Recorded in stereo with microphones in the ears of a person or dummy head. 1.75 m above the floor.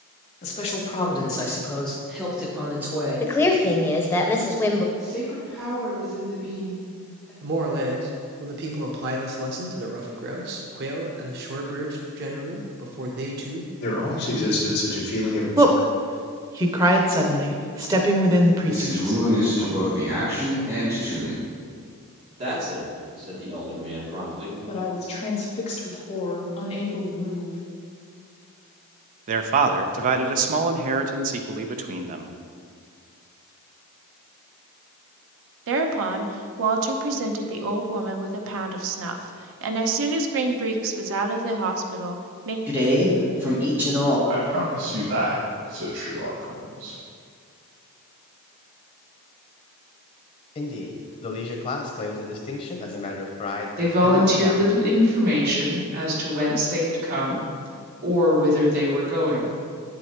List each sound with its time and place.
0.4 s a man speaking: 40° left (ahead or behind), 1.5 m; by 3.3 s 15° right (ahead or behind), 2 m
3.2 s a woman speaking: 10° left (ahead or behind), 0.7 m
5.0 s a woman speaking: centre (ahead or behind), 3 m
7.4 s a man speaking: 60° right (ahead or behind), 0.9 m
13.8 s a man speaking: 55° left (ahead or behind), 2.5 m
15.6 s a woman speaking: 20° right (ahead or behind), 0.7 m
18.7 s a man speaking: 20° right (ahead or behind), 2.5 m
22.4 s a man speaking: 35° right (ahead or behind), 2.5 m
24.7 s a woman speaking: 35° left (ahead or behind), 1.8 m
29.3 s a man speaking: 45° right (ahead or behind), 0.7 m
35.7 s a woman speaking: 70° right (ahead or behind), 0.9 m
42.7 s a man speaking: 10° right (ahead or behind), 2.5 m
44.3 s a man speaking: 60° right (ahead or behind), 2.0 m
50.5 s a man speaking: 35° left (ahead or behind), 0.8 m
53.8 s a woman speaking: 60° right (ahead or behind), 2.5 m